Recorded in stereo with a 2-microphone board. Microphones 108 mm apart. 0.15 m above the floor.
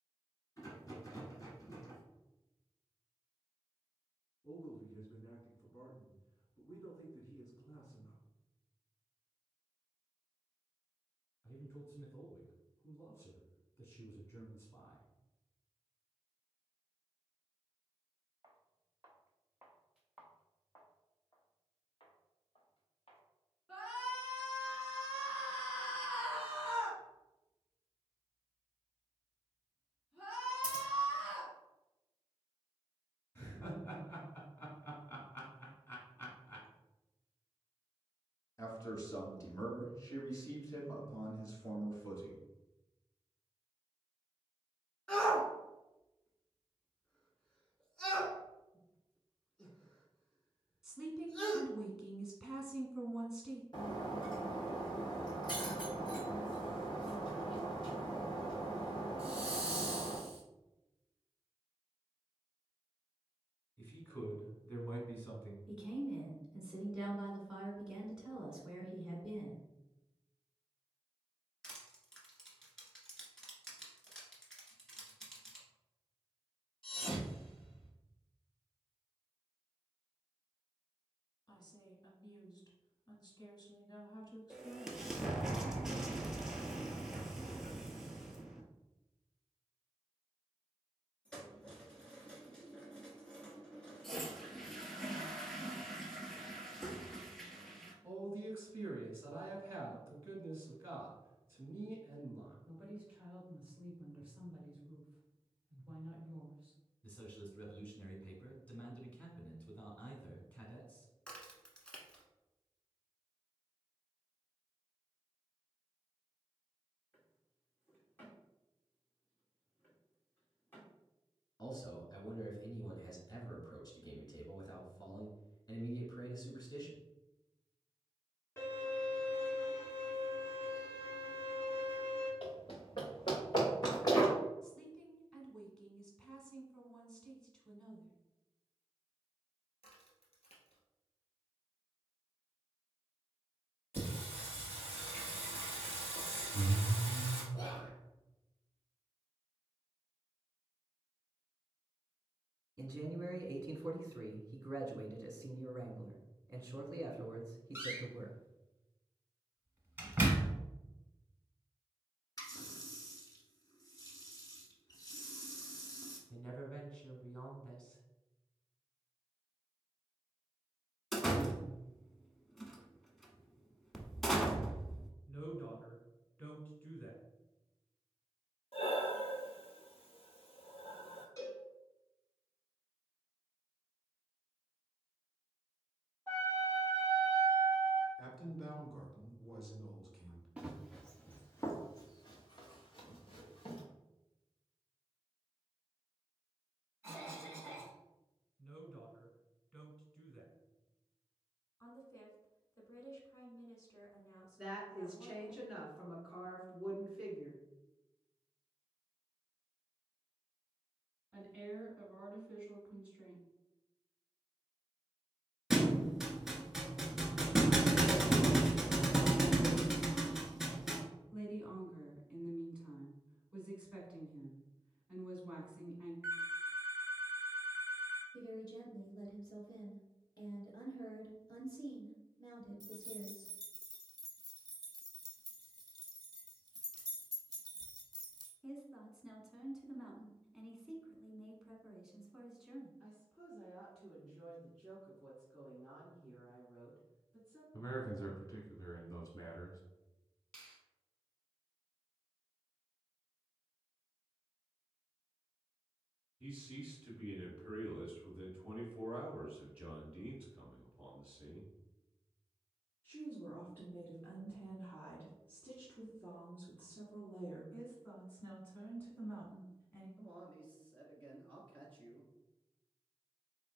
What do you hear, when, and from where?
0.6 s a rattle: 30° left (ahead or behind), 1.6 m
4.4 s a man speaking: 30° left (ahead or behind), 1.9 m
11.4 s a man speaking: 25° left (ahead or behind), 1.2 m
18.4 s footsteps: 40° right (ahead or behind), 1.6 m; by 23.2 s 65° left (ahead or behind), 2 m
23.7 s a shout: 5° right (ahead or behind), 1.6 m
30.6 s scissors: 10° right (ahead or behind), 0.9 m
33.4 s laughter: 20° left (ahead or behind), 1.3 m
38.6 s a man speaking: 30° left (ahead or behind), 1.4 m
45.1 s a shout: 10° left (ahead or behind), 1.5 m
50.8 s a woman speaking: 5° right (ahead or behind), 1.3 m
53.7 s breaking glass: 45° left (ahead or behind), 1.6 m
59.2 s a hiss: 10° right (ahead or behind), 1.2 m
63.8 s a man speaking: 20° left (ahead or behind), 1.3 m
65.7 s a woman speaking: 5° right (ahead or behind), 1.5 m
71.6 s crushing: 5° left (ahead or behind), 1.4 m
76.8 s a thud: 50° left (ahead or behind), 1.8 m
81.5 s a woman speaking: 40° left (ahead or behind), 1.4 m
84.5 s an explosion: 5° right (ahead or behind), 0.6 m
91.2 s keys jangling: 10° left (ahead or behind), 1.3 m
94.0 s a toilet flushing: 5° left (ahead or behind), 0.8 m
98.0 s a man speaking: 25° right (ahead or behind), 1.5 m
102.7 s a woman speaking: 10° right (ahead or behind), 2 m
107.0 s a man speaking: 15° left (ahead or behind), 1.0 m
111.3 s a crack: 10° left (ahead or behind), 1.0 m
117.1 s a drawer: 20° left (ahead or behind), 1.9 m
121.6 s a man speaking: 40° left (ahead or behind), 1.3 m
128.6 s a violin: 20° left (ahead or behind), 1.6 m
132.4 s running footsteps: 65° left (ahead or behind), 1.7 m; by 134.3 s 35° left (ahead or behind), 2.5 m
134.6 s a woman speaking: 5° left (ahead or behind), 1.0 m
139.8 s a crack: 70° left (ahead or behind), 1.8 m
143.9 s singing: 20° left (ahead or behind), 1.6 m
147.5 s whispering: 35° left (ahead or behind), 1.9 m
152.8 s a man speaking: 30° right (ahead or behind), 1.2 m
157.8 s a door slam: 20° right (ahead or behind), 0.9 m
162.4 s a running tap: 35° left (ahead or behind), 0.9 m
166.3 s a woman speaking: 10° left (ahead or behind), 1.1 m
171.1 s a door slam: 5° left (ahead or behind), 0.7 m
175.3 s a woman speaking: 15° left (ahead or behind), 1.3 m
178.7 s breathing: 70° left (ahead or behind), 0.7 m
181.4 s a cowbell: 30° left (ahead or behind), 1.3 m
186.3 s a trumpet: 20° left (ahead or behind), 1.5 m
188.2 s a man speaking: centre (ahead or behind), 1.5 m
190.6 s running footsteps: 10° right (ahead or behind), 0.7 m; by 193.8 s 55° left (ahead or behind), 1.9 m
197.0 s a cough: 25° right (ahead or behind), 1.2 m
198.6 s a woman speaking: 5° left (ahead or behind), 1.2 m
201.8 s a woman speaking: 30° left (ahead or behind), 1.1 m
204.6 s a woman speaking: 5° right (ahead or behind), 1.8 m
211.3 s a woman speaking: 15° right (ahead or behind), 1.6 m
215.7 s a thud: 5° right (ahead or behind), 0.7 m
221.3 s a woman speaking: 10° right (ahead or behind), 1.4 m
226.2 s a phone ringing: 20° right (ahead or behind), 1.3 m
228.3 s a woman speaking: 40° left (ahead or behind), 1.6 m
232.8 s keys jangling: 45° right (ahead or behind), 1.3 m
238.6 s a woman speaking: 5° right (ahead or behind), 1.1 m
243.0 s a woman speaking: 5° left (ahead or behind), 1.7 m
247.7 s a man speaking: 35° left (ahead or behind), 1.3 m
250.5 s a finger snap: 10° left (ahead or behind), 0.9 m
256.4 s a man speaking: 10° right (ahead or behind), 1.8 m
263.0 s a woman speaking: 20° left (ahead or behind), 1.3 m
267.7 s a woman speaking: 20° left (ahead or behind), 1.5 m
270.2 s a man speaking: 15° left (ahead or behind), 1.5 m